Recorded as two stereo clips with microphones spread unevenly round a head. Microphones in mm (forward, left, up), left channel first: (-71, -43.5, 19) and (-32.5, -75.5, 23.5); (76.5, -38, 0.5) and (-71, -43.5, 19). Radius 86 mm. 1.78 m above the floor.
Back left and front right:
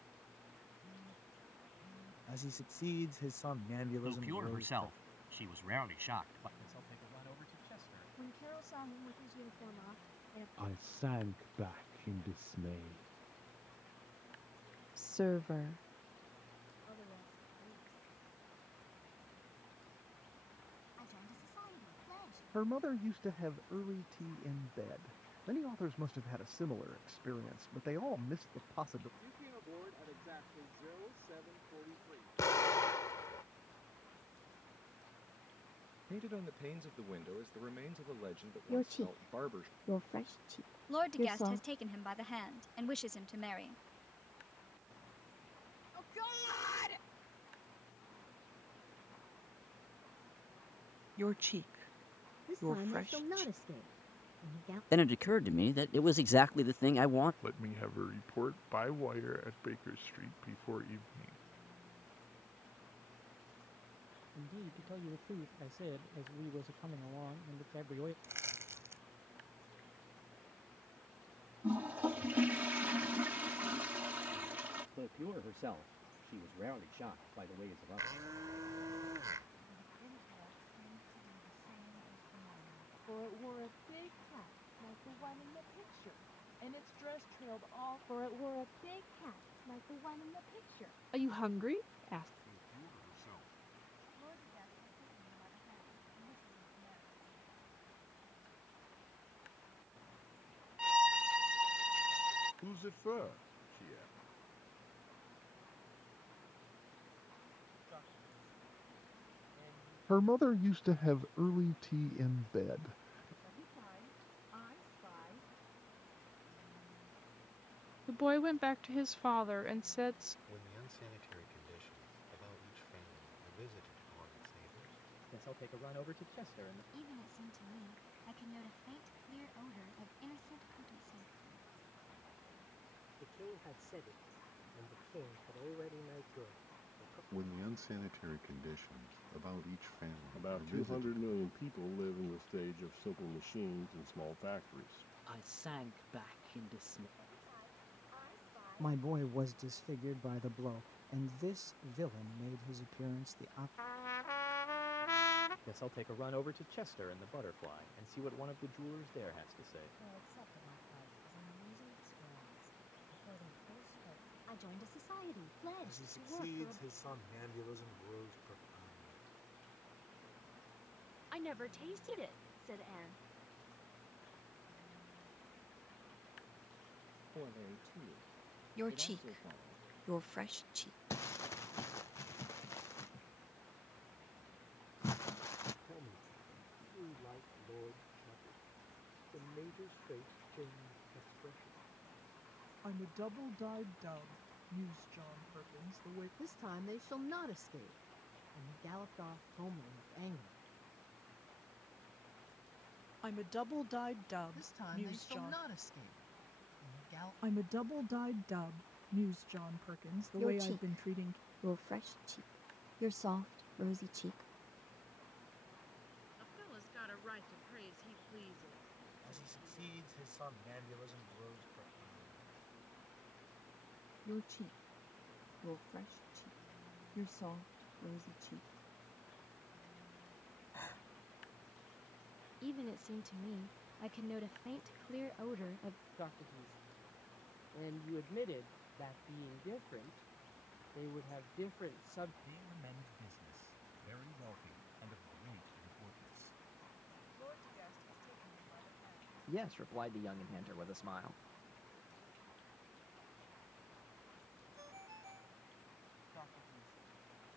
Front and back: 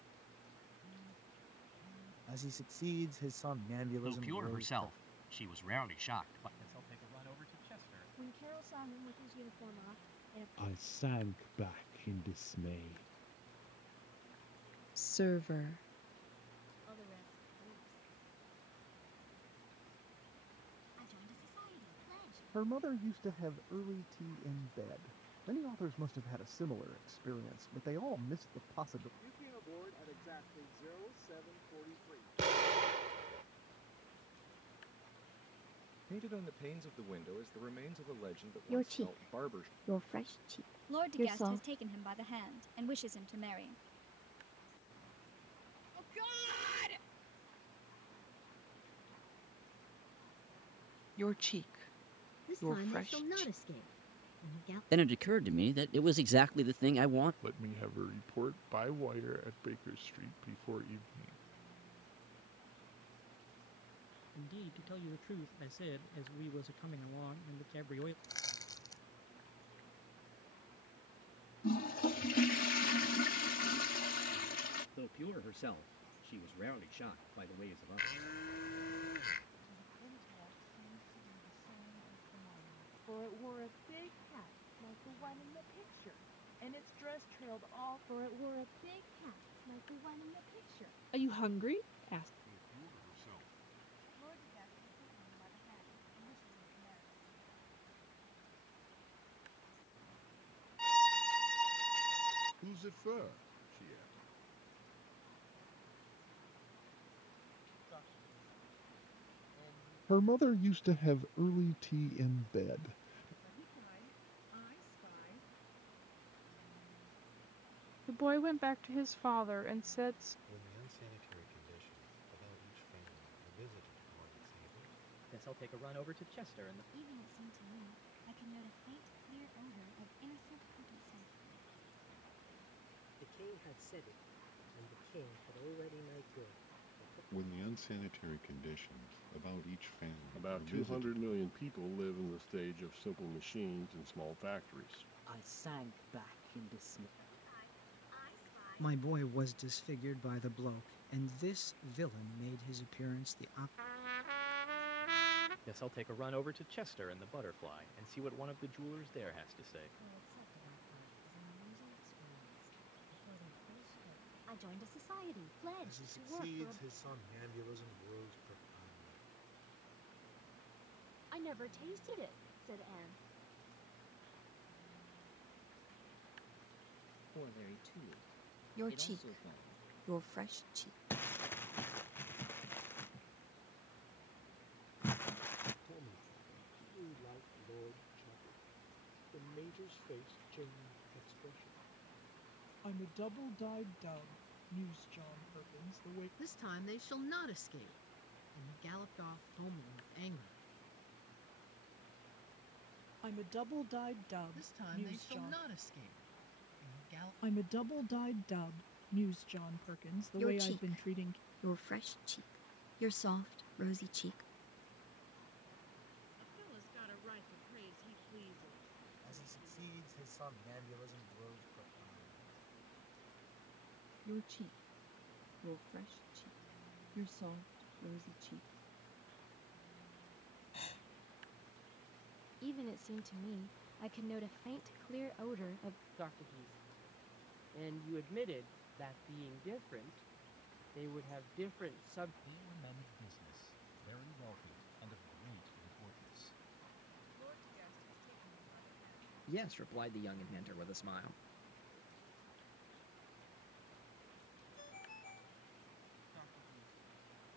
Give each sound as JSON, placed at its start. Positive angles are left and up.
{"t": 0.8, "sound": "a phone buzzing", "azimuth_deg": 115}
{"t": 2.3, "sound": "a man speaking", "azimuth_deg": 125}
{"t": 4.0, "sound": "a man speaking", "azimuth_deg": -80}
{"t": 6.6, "sound": "a man speaking", "azimuth_deg": 105}
{"t": 8.2, "sound": "a woman speaking", "azimuth_deg": 120}
{"t": 10.6, "sound": "a man speaking", "azimuth_deg": -10}
{"t": 15.0, "sound": "a woman speaking", "azimuth_deg": 40}
{"t": 16.8, "sound": "a woman speaking", "azimuth_deg": 95}
{"t": 21.0, "sound": "a woman speaking", "azimuth_deg": 155}
{"t": 22.5, "sound": "a man speaking", "azimuth_deg": -110}
{"t": 29.2, "sound": "a woman speaking", "azimuth_deg": -70}
{"t": 32.4, "sound": "an explosion", "azimuth_deg": 135}
{"t": 36.1, "sound": "a man speaking", "azimuth_deg": -95}
{"t": 38.7, "sound": "a woman speaking", "azimuth_deg": 90}
{"t": 40.9, "sound": "a woman speaking", "azimuth_deg": -135}
{"t": 45.9, "sound": "a shout", "azimuth_deg": 135}
{"t": 51.2, "sound": "a woman speaking", "azimuth_deg": -80}
{"t": 52.5, "sound": "a woman speaking", "azimuth_deg": -5}
{"t": 54.9, "sound": "a man speaking", "azimuth_deg": 170}
{"t": 57.4, "sound": "a man speaking", "azimuth_deg": 175}
{"t": 64.3, "sound": "a man speaking", "azimuth_deg": 15}
{"t": 68.2, "sound": "crushing", "azimuth_deg": -65}
{"t": 71.6, "sound": "a toilet flushing", "azimuth_deg": 5}
{"t": 75.0, "sound": "a man speaking", "azimuth_deg": 0}
{"t": 78.0, "sound": "a blender", "azimuth_deg": -15}
{"t": 79.7, "sound": "a woman speaking", "azimuth_deg": -65}
{"t": 83.1, "sound": "a woman speaking", "azimuth_deg": 80}
{"t": 88.1, "sound": "a woman speaking", "azimuth_deg": -170}
{"t": 91.1, "sound": "a woman speaking", "azimuth_deg": 35}
{"t": 92.5, "sound": "a man speaking", "azimuth_deg": 120}
{"t": 94.2, "sound": "a woman speaking", "azimuth_deg": -85}
{"t": 100.8, "sound": "a violin", "azimuth_deg": -90}
{"t": 102.6, "sound": "a man speaking", "azimuth_deg": -175}
{"t": 107.9, "sound": "a man speaking", "azimuth_deg": -60}
{"t": 110.1, "sound": "a man speaking", "azimuth_deg": 50}
{"t": 113.4, "sound": "a woman speaking", "azimuth_deg": 45}
{"t": 118.1, "sound": "a woman speaking", "azimuth_deg": -110}
{"t": 120.5, "sound": "a man speaking", "azimuth_deg": -145}
{"t": 125.3, "sound": "a man speaking", "azimuth_deg": 95}
{"t": 126.9, "sound": "a woman speaking", "azimuth_deg": -135}
{"t": 133.2, "sound": "a man speaking", "azimuth_deg": 50}
{"t": 137.3, "sound": "a man speaking", "azimuth_deg": -30}
{"t": 140.3, "sound": "a man speaking", "azimuth_deg": 95}
{"t": 145.3, "sound": "a man speaking", "azimuth_deg": -105}
{"t": 147.2, "sound": "a woman speaking", "azimuth_deg": 15}
{"t": 148.8, "sound": "a man speaking", "azimuth_deg": 5}
{"t": 153.8, "sound": "a trumpet", "azimuth_deg": 165}
{"t": 155.7, "sound": "a man speaking", "azimuth_deg": 90}
{"t": 160.0, "sound": "a woman speaking", "azimuth_deg": 170}
{"t": 164.5, "sound": "a woman speaking", "azimuth_deg": 105}
{"t": 165.8, "sound": "a man speaking", "azimuth_deg": 160}
{"t": 171.3, "sound": "a woman speaking", "azimuth_deg": -115}
{"t": 177.3, "sound": "a man speaking", "azimuth_deg": -10}
{"t": 178.8, "sound": "a woman speaking", "azimuth_deg": -115}
{"t": 181.1, "sound": "crumpling", "azimuth_deg": 80}
{"t": 185.8, "sound": "a man speaking", "azimuth_deg": 65}
{"t": 192.8, "sound": "a woman speaking", "azimuth_deg": -40}
{"t": 196.4, "sound": "a woman speaking", "azimuth_deg": 20}
{"t": 203.2, "sound": "a woman speaking", "azimuth_deg": -135}
{"t": 204.6, "sound": "a woman speaking", "azimuth_deg": 135}
{"t": 207.4, "sound": "a woman speaking", "azimuth_deg": -35}
{"t": 210.4, "sound": "a woman speaking", "azimuth_deg": 10}
{"t": 216.4, "sound": "a woman speaking", "azimuth_deg": -135}
{"t": 219.2, "sound": "a man speaking", "azimuth_deg": -110}
{"t": 224.2, "sound": "a woman speaking", "azimuth_deg": 145}
{"t": 230.7, "sound": "breathing", "azimuth_deg": 65}
{"t": 232.6, "sound": "a woman speaking", "azimuth_deg": -100}
{"t": 236.2, "sound": "a man speaking", "azimuth_deg": 100}
{"t": 242.4, "sound": "a man speaking", "azimuth_deg": -60}
{"t": 247.3, "sound": "a woman speaking", "azimuth_deg": 155}
{"t": 249.5, "sound": "a man speaking", "azimuth_deg": 40}
{"t": 254.8, "sound": "a ringtone", "azimuth_deg": -30}
{"t": 256.3, "sound": "a man speaking", "azimuth_deg": 165}